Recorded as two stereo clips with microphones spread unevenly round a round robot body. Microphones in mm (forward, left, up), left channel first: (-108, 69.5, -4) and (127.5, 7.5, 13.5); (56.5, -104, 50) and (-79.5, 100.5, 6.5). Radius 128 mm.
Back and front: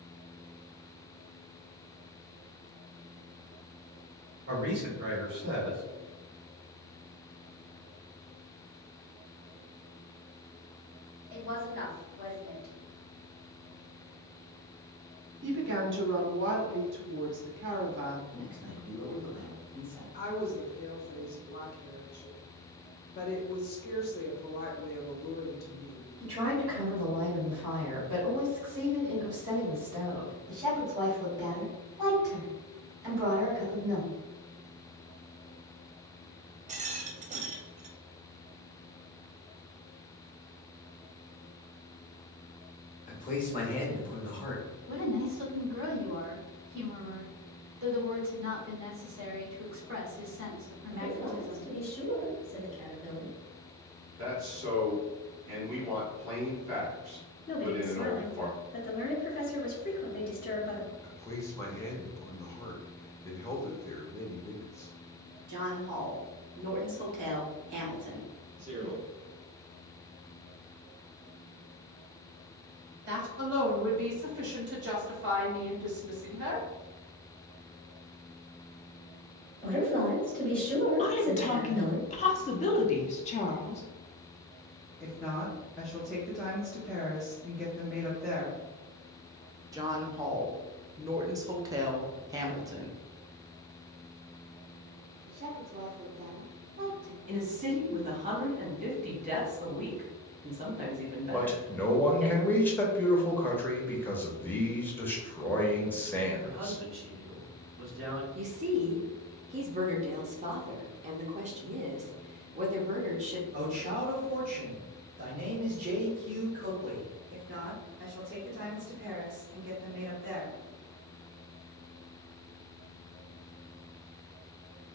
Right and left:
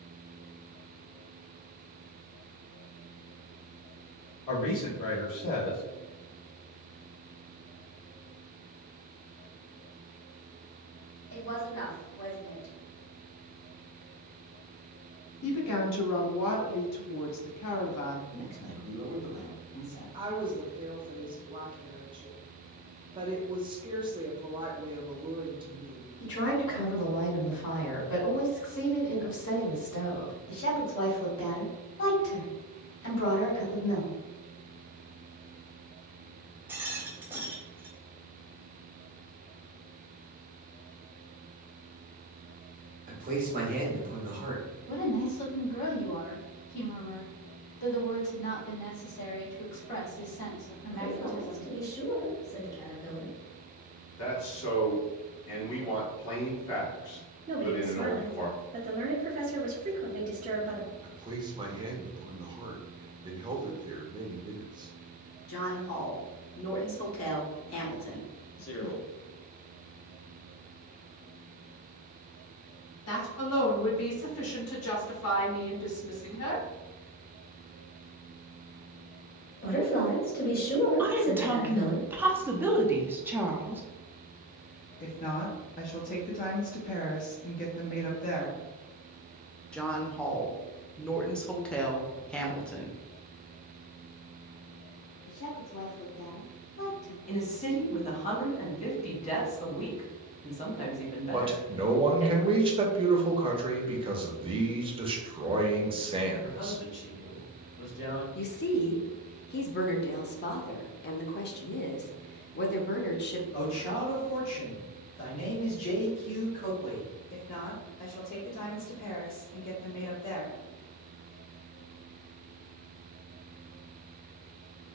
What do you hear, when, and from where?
4.5 s a man speaking: 65° right, 1.8 m
11.3 s a woman speaking: 70° right, 1.8 m
15.4 s a woman speaking: 55° right, 0.8 m
18.3 s a man speaking: 105° right, 1.0 m
20.1 s a woman speaking: 170° left, 1.0 m
26.2 s a woman speaking: 50° right, 1.5 m
30.5 s a woman speaking: 90° right, 1.6 m
36.7 s a rattle: 50° left, 0.5 m
43.1 s a man speaking: 135° left, 1.2 m
44.9 s a woman speaking: 70° right, 1.5 m
50.9 s a woman speaking: 135° right, 1.1 m
54.2 s a man speaking: 75° right, 1.6 m
57.5 s a woman speaking: 145° left, 0.7 m
61.0 s a man speaking: 110° left, 0.7 m
65.5 s a woman speaking: 30° right, 1.9 m
68.6 s a man speaking: 75° right, 0.7 m
73.1 s a woman speaking: 55° right, 1.3 m
79.6 s a woman speaking: 110° right, 1.3 m
81.0 s a woman speaking: straight behind, 0.5 m
85.0 s a woman speaking: 110° right, 0.7 m
89.7 s a woman speaking: 50° left, 0.6 m
95.3 s a woman speaking: 60° right, 0.8 m
97.3 s a woman speaking: 10° right, 1.1 m
101.3 s a man speaking: 95° left, 0.7 m
106.4 s a man speaking: 45° right, 2.0 m
108.3 s a woman speaking: 55° right, 0.6 m
113.5 s a man speaking: 75° right, 1.7 m
117.3 s a woman speaking: 65° right, 1.9 m